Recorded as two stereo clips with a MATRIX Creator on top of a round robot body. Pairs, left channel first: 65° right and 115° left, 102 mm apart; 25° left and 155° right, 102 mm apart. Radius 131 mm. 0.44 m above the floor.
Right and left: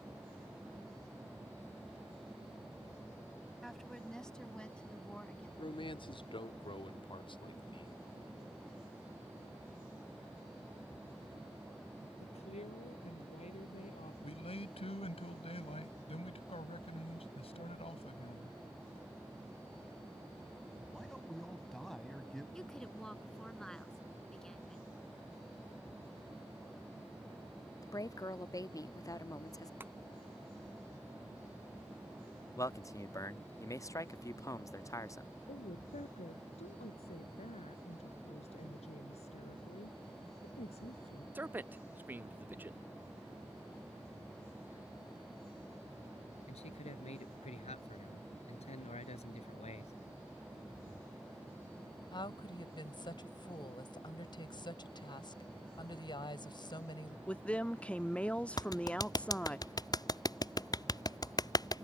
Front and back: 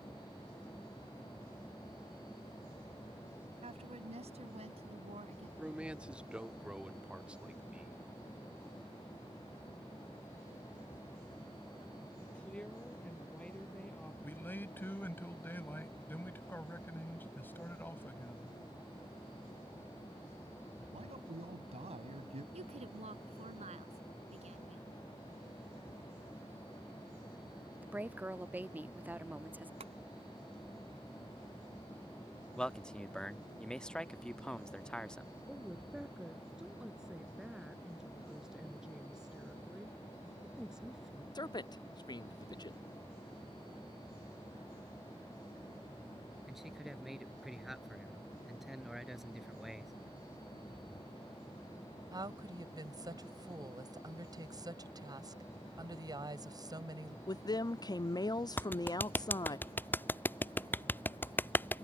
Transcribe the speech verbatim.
Afterward, Nestor went to the water. Romances don't grow in parts like me. We lay to until daylight, then we took our reckonings and started off again. Why don't we all die or get... You could have walked four miles. The brave girl obeyed me without a moment's hesitation. Well, continued Byrne, you may strike a few poems that are tiresome. Oh, Rebecca, don't like say that interposed Angela sadly. It makes me feel... Serpent! Screamed the Pigeon. And she could have made it pretty hot for him, in ten or a dozen different ways. How could he have been such a fool as to undertake such a task under the eyes of so many... With them came males from the outside.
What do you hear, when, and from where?
3.6 s a woman speaking: 155° right; by 5.5 s 145° right
5.6 s a man speaking: 80° right
12.2 s a woman speaking: 55° right
14.2 s a man speaking: 50° right
20.9 s a man speaking: 155° right
22.5 s a woman speaking: 150° right
27.8 s a woman speaking: 95° right
29.8 s boiling: straight behind
32.6 s a man speaking: 50° right
35.5 s a woman speaking: 75° right
41.4 s a man speaking: 45° left
46.5 s a man speaking: 70° right
52.1 s a woman speaking: 110° right
57.3 s a woman speaking: 5° left
58.6 s a clap: 40° right